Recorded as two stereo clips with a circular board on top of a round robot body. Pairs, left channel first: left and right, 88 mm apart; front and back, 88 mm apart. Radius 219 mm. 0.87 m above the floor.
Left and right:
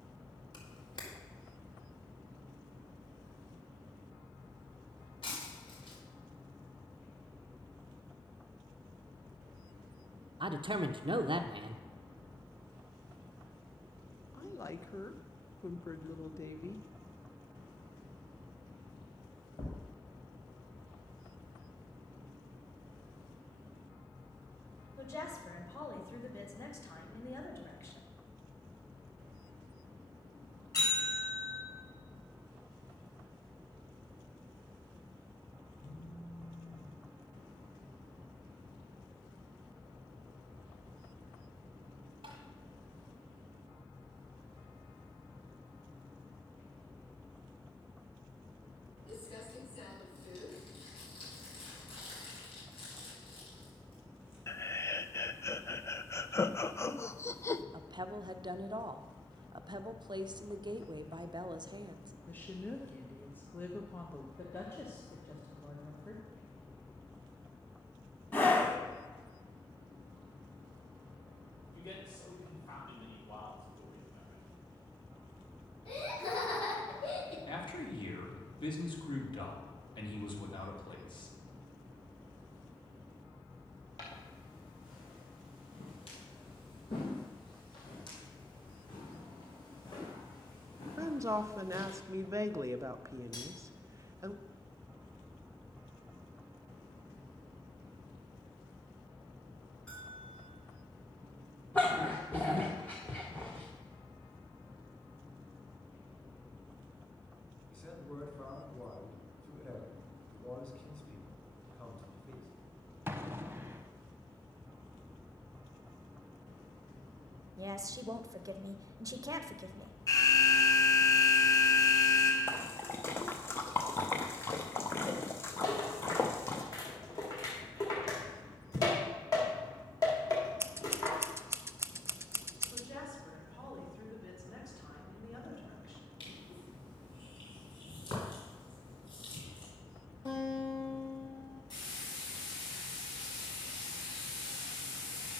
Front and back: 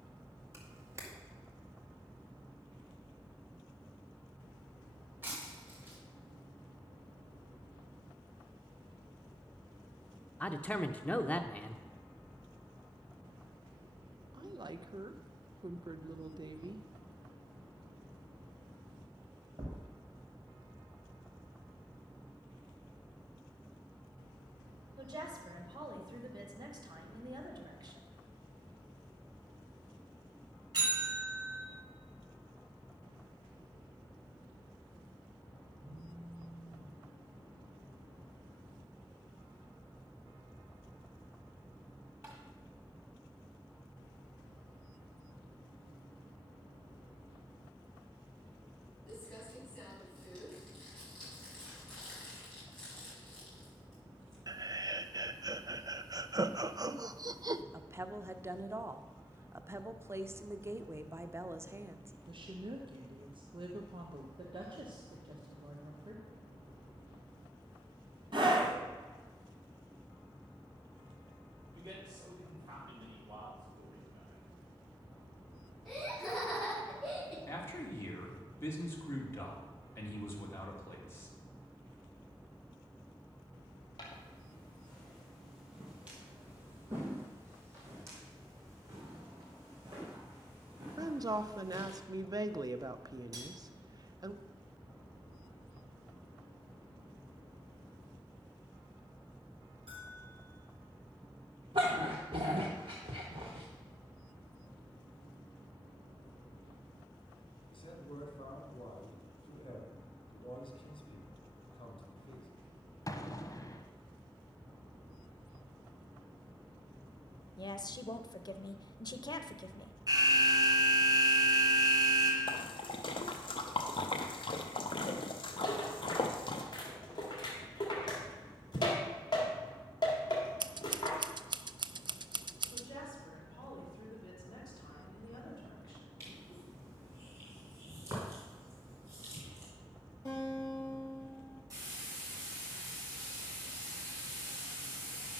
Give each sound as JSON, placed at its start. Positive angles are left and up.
{"t": 0.5, "sound": "a camera shutter", "azimuth_deg": 125, "distance_m": 2.0}
{"t": 5.2, "sound": "breaking glass", "azimuth_deg": 110, "distance_m": 2.0}
{"t": 10.4, "sound": "a man speaking", "azimuth_deg": -75, "distance_m": 0.6}
{"t": 14.3, "sound": "a woman speaking", "azimuth_deg": 145, "distance_m": 0.7}
{"t": 19.6, "sound": "a thud", "azimuth_deg": 135, "distance_m": 0.8}
{"t": 25.0, "sound": "a woman speaking", "azimuth_deg": 145, "distance_m": 2.0}
{"t": 30.7, "sound": "a bell", "azimuth_deg": 135, "distance_m": 3.5}
{"t": 35.8, "sound": "a phone buzzing", "azimuth_deg": 85, "distance_m": 4.5}
{"t": 42.2, "sound": "tapping", "azimuth_deg": -115, "distance_m": 1.1}
{"t": 49.1, "sound": "crumpling", "azimuth_deg": 85, "distance_m": 4.5}
{"t": 54.5, "sound": "laughter", "azimuth_deg": 145, "distance_m": 0.7}
{"t": 57.7, "sound": "a woman speaking", "azimuth_deg": -120, "distance_m": 0.8}
{"t": 62.3, "sound": "a woman speaking", "azimuth_deg": 160, "distance_m": 0.9}
{"t": 64.4, "sound": "a woman speaking", "azimuth_deg": 155, "distance_m": 1.3}
{"t": 68.3, "sound": "a scream", "azimuth_deg": 155, "distance_m": 2.0}
{"t": 71.7, "sound": "a man speaking", "azimuth_deg": 130, "distance_m": 3.0}
{"t": 75.8, "sound": "laughter", "azimuth_deg": 90, "distance_m": 5.5}
{"t": 77.5, "sound": "a man speaking", "azimuth_deg": 65, "distance_m": 2.0}
{"t": 84.0, "sound": "footsteps", "azimuth_deg": 45, "distance_m": 1.2}
{"t": 91.0, "sound": "a woman speaking", "azimuth_deg": -140, "distance_m": 0.7}
{"t": 93.3, "sound": "cutlery clinking", "azimuth_deg": 135, "distance_m": 1.9}
{"t": 99.9, "sound": "a bell", "azimuth_deg": 170, "distance_m": 0.6}
{"t": 101.7, "sound": "a dog barking", "azimuth_deg": 160, "distance_m": 0.5}
{"t": 107.7, "sound": "a man speaking", "azimuth_deg": 20, "distance_m": 2.5}
{"t": 113.1, "sound": "an explosion", "azimuth_deg": -30, "distance_m": 1.2}
{"t": 117.6, "sound": "a woman speaking", "azimuth_deg": -40, "distance_m": 0.7}
{"t": 120.1, "sound": "an alarm", "azimuth_deg": 140, "distance_m": 1.3}
{"t": 122.5, "sound": "a splash", "azimuth_deg": 25, "distance_m": 0.6}
{"t": 125.6, "sound": "a rattle", "azimuth_deg": 40, "distance_m": 1.7}
{"t": 130.6, "sound": "scissors", "azimuth_deg": -150, "distance_m": 0.5}
{"t": 132.7, "sound": "a woman speaking", "azimuth_deg": 45, "distance_m": 3.5}
{"t": 136.2, "sound": "crushing", "azimuth_deg": 120, "distance_m": 3.0}
{"t": 140.2, "sound": "a guitar", "azimuth_deg": 60, "distance_m": 4.0}
{"t": 141.7, "sound": "frying", "azimuth_deg": 130, "distance_m": 5.0}